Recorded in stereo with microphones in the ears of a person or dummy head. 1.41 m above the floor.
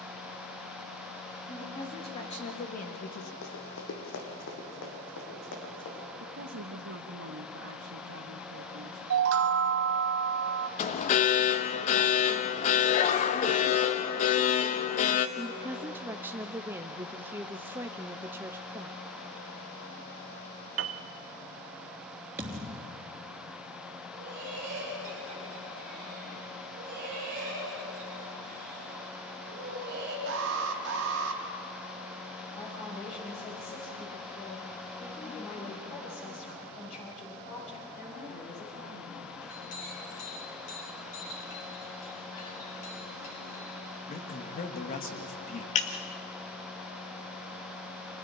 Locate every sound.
1.5 s a woman speaking: 25° left (ahead or behind), 3.5 m; by 3.3 s 65° left (ahead or behind), 2 m
3.4 s running footsteps: 65° left (ahead or behind), 3.5 m; by 6.1 s 70° left (ahead or behind), 6.5 m
6.2 s a woman speaking: 70° right (ahead or behind), 1.2 m
9.1 s a chime: 70° right (ahead or behind), 0.8 m
10.8 s an alarm: 35° left (ahead or behind), 1.0 m
15.4 s a woman speaking: 15° right (ahead or behind), 0.5 m
20.8 s a piano: 75° right (ahead or behind), 0.9 m
22.4 s a thud: 15° right (ahead or behind), 3 m
24.1 s laughter: 45° right (ahead or behind), 7 m
30.3 s an alarm: 65° right (ahead or behind), 1.9 m
32.5 s a woman speaking: 30° left (ahead or behind), 8 m
38.0 s a woman speaking: 50° left (ahead or behind), 8 m
39.4 s a clink: 70° left (ahead or behind), 9 m
44.1 s a man speaking: 45° left (ahead or behind), 2 m
45.8 s breaking glass: 40° left (ahead or behind), 1.3 m